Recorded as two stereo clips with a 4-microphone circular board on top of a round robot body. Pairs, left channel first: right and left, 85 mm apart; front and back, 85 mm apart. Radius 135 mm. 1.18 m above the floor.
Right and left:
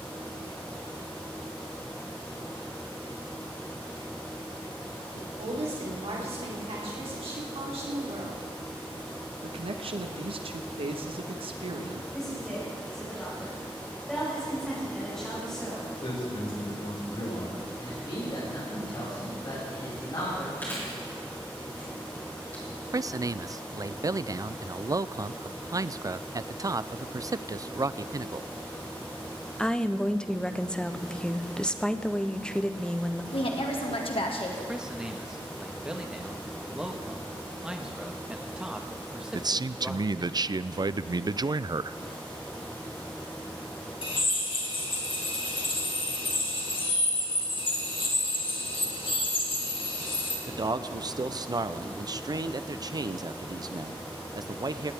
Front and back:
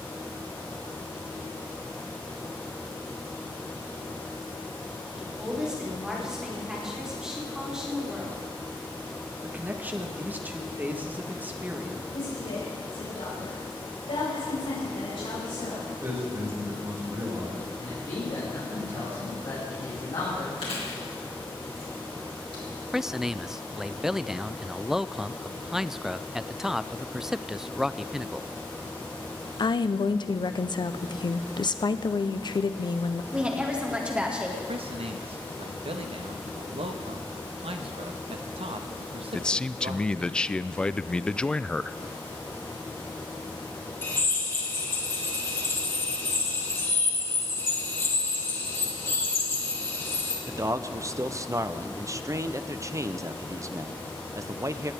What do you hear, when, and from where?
5.1 s a woman speaking: 100° left, 3.5 m
9.4 s a man speaking: 110° left, 1.4 m
12.1 s a woman speaking: 5° right, 7 m
16.0 s a man speaking: 120° right, 5.5 m
17.8 s a man speaking: 45° right, 5.5 m
20.6 s chewing: 20° right, 4.5 m
22.9 s a man speaking: 100° left, 0.5 m
29.6 s a woman speaking: 10° right, 0.8 m
33.3 s a woman speaking: 100° right, 2 m
34.7 s a man speaking: 175° left, 1.4 m
39.3 s a man speaking: 80° left, 0.5 m
44.0 s a drill: 65° right, 3 m
50.5 s a man speaking: 130° left, 0.8 m